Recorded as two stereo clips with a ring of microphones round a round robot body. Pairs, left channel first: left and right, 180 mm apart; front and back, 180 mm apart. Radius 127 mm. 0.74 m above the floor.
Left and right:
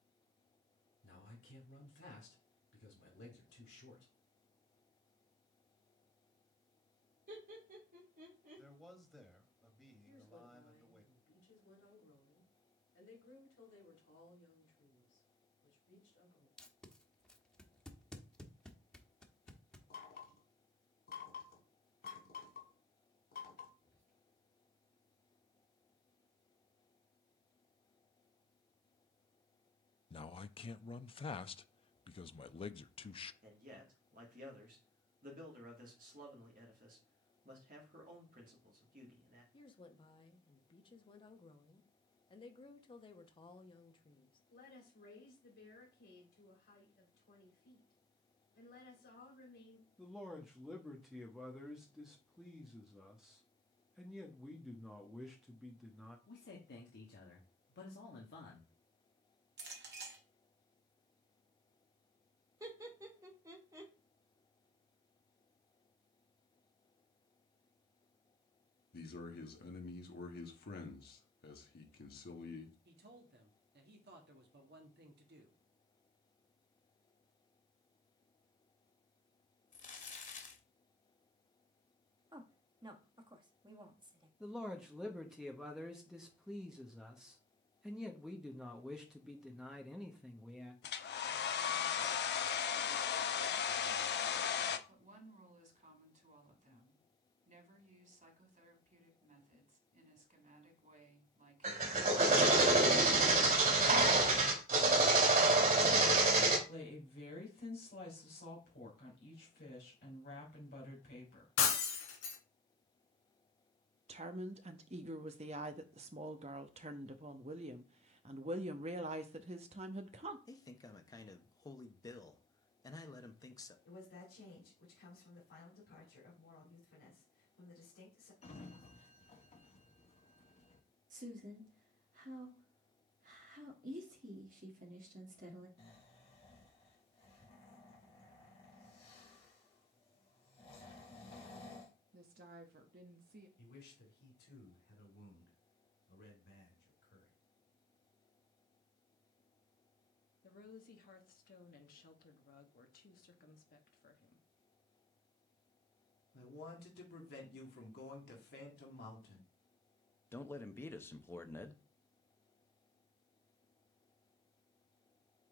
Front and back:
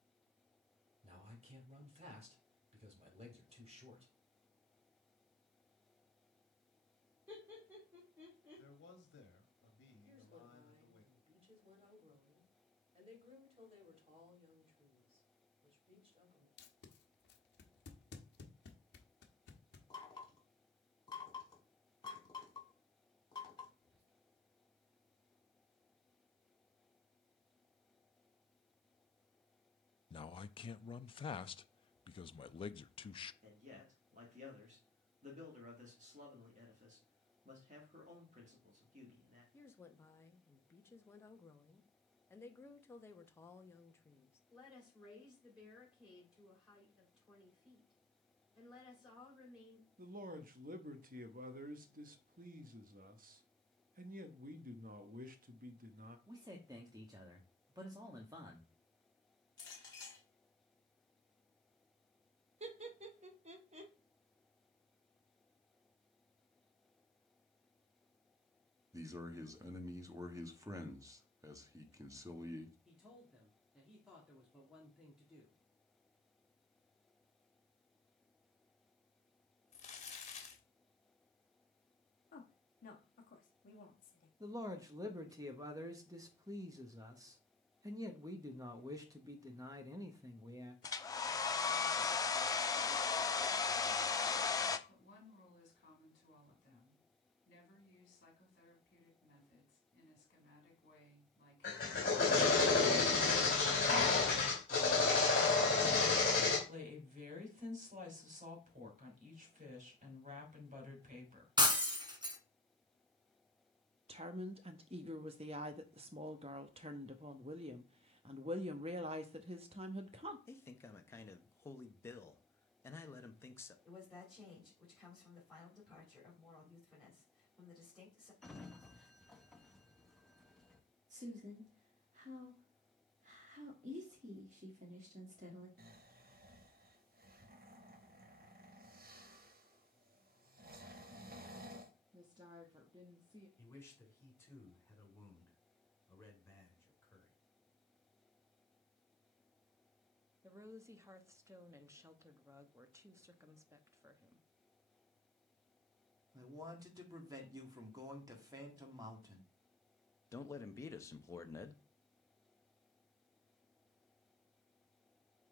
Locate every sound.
1.0 s a man speaking: 125° left, 3.5 m
7.3 s laughter: 105° right, 1.1 m
8.6 s a man speaking: 5° right, 1.5 m
10.0 s a woman speaking: 125° left, 3.5 m
16.6 s tape being pulled: 5° left, 1.2 m
19.9 s knocking: 65° left, 2.5 m
23.8 s whispering: 150° right, 1.5 m
30.1 s a man speaking: 45° left, 0.5 m
33.4 s a man speaking: 130° right, 1.9 m
39.5 s a woman speaking: 65° left, 1.0 m
44.5 s a woman speaking: 95° left, 3.5 m
50.0 s a man speaking: straight behind, 0.9 m
56.3 s a man speaking: 115° left, 1.2 m
59.6 s a clink: 75° right, 1.7 m
62.6 s laughter: 155° right, 0.8 m
68.9 s a man speaking: 110° left, 1.3 m
72.8 s a man speaking: 95° right, 1.5 m
79.7 s crumpling: 50° left, 1.7 m
82.3 s a woman speaking: 30° right, 1.4 m
84.4 s a man speaking: 170° right, 0.8 m
90.8 s a hair dryer: 70° left, 0.8 m
94.9 s a woman speaking: 50° right, 3 m
101.6 s a drill: 55° right, 3 m
106.7 s a woman speaking: 140° left, 3 m
111.6 s breaking glass: 115° left, 1.7 m
114.1 s a woman speaking: 130° right, 0.6 m
120.5 s a man speaking: 55° left, 0.8 m
123.8 s a woman speaking: 90° left, 3.5 m
128.4 s a sliding door: 85° left, 0.9 m
131.1 s a woman speaking: 135° right, 1.5 m
135.8 s snoring: 155° left, 0.9 m
142.1 s a woman speaking: 110° right, 0.7 m
143.6 s a man speaking: 75° left, 3 m
150.4 s a woman speaking: 110° left, 1.0 m
156.3 s a man speaking: 115° left, 1.9 m
160.3 s a man speaking: 40° left, 0.6 m